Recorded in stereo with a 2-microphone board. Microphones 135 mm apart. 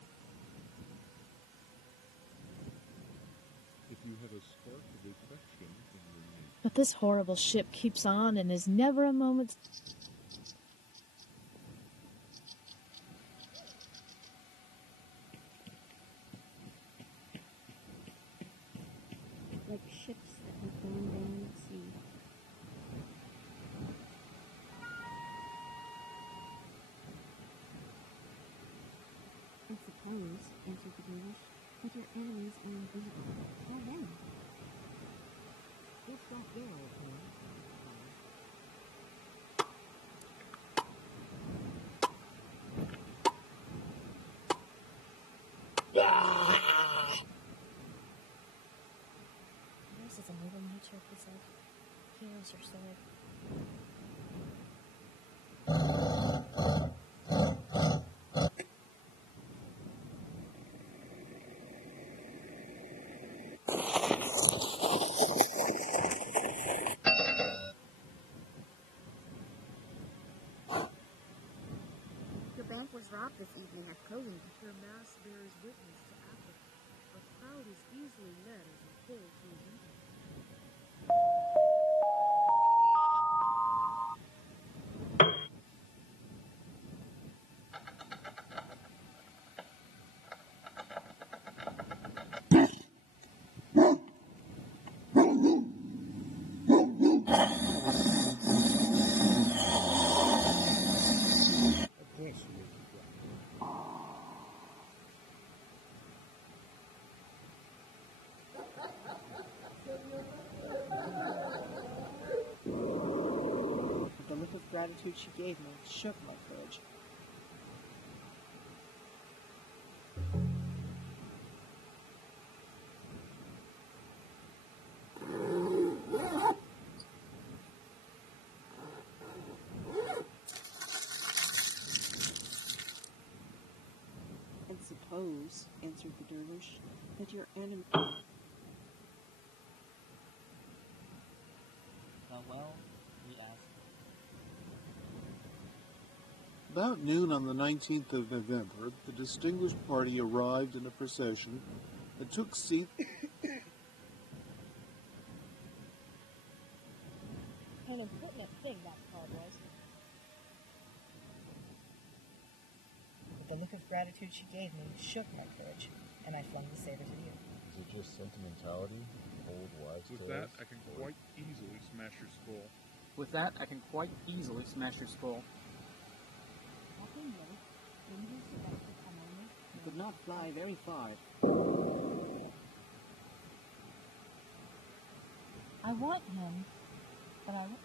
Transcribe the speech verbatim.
If you have a spark of affection in your name. But this horrible ship keeps on and is never a moment. Like ships that have gone down at sea. I suppose, answered the dervish, that your enemies are invisible. How then? Just right there, old man. This is a noble nature, he said. Here is your sword. Was robbed this evening at closing. Your mass bears witness to Africa. A crowd is easily led as a whole to a region. The look of gratitude she gave me shook my courage. And suppose, answered the dervish, that your enemy... Not well, he asked. About noon on the nineteenth of November, the distinguished party arrived in a procession and took seat. An important thing that card was. But the look of gratitude she gave me shook my courage, and I flung the saber to you. Is it just sentimentality? Old wives' tales? With that, I can quite easily smash your skull. With that, I can quite easily smash your skull. You could not fly very far. I want him, but I...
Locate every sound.
3.9 s a man speaking: 50° left (ahead or behind)
6.6 s a woman speaking: 55° left (ahead or behind)
9.6 s a bird: 75° right (ahead or behind)
15.3 s running footsteps: 75° left (ahead or behind); by 19.6 s 65° left (ahead or behind)
19.7 s a woman speaking: 70° right (ahead or behind)
24.7 s a flute: 5° left (ahead or behind)
29.7 s a woman speaking: 85° right
36.1 s a man speaking: 65° left (ahead or behind)
39.6 s a pop: 5° left (ahead or behind)
46.0 s a scream: 55° left (ahead or behind)
49.9 s a woman speaking: 80° right
55.7 s a drill: 35° left (ahead or behind)
58.6 s boiling: 70° right (ahead or behind)
63.7 s running footsteps: 20° right (ahead or behind); by 67.0 s 80° left
67.0 s a bell: 5° left (ahead or behind)
70.7 s breathing: 45° left (ahead or behind)
72.6 s a woman speaking: 25° right (ahead or behind)
74.6 s a woman speaking: 5° right (ahead or behind)
81.1 s an alarm: 10° left (ahead or behind)
85.2 s a piano: 80° left
87.7 s a squeak: centre (ahead or behind)
92.5 s a dog barking: 80° right
97.3 s snoring: 15° right (ahead or behind)
102.0 s a man speaking: 85° right
103.6 s an explosion: 25° right (ahead or behind)
108.5 s laughter: 30° right (ahead or behind)
112.7 s an explosion: 55° left (ahead or behind)
114.2 s a man speaking: 50° left (ahead or behind)
120.2 s a ringtone: 30° right (ahead or behind)
125.2 s a zipper: 30° right (ahead or behind)
130.5 s crumpling: 30° right (ahead or behind)
134.7 s a woman speaking: 55° right (ahead or behind)
137.9 s a piano: 5° left (ahead or behind)
142.3 s a man speaking: 45° right (ahead or behind)
146.7 s a man speaking: 40° left (ahead or behind)
153.0 s a cough: 85° right
157.9 s a woman speaking: 40° right (ahead or behind)
163.4 s a man speaking: 80° right
167.7 s a man speaking: 45° left (ahead or behind)
170.1 s a man speaking: 5° left (ahead or behind)
173.2 s a man speaking: 30° right (ahead or behind)
177.0 s a woman speaking: 70° right (ahead or behind)
179.7 s a man speaking: 50° left (ahead or behind)
181.4 s an explosion: 80° left
185.8 s a woman speaking: 40° right (ahead or behind)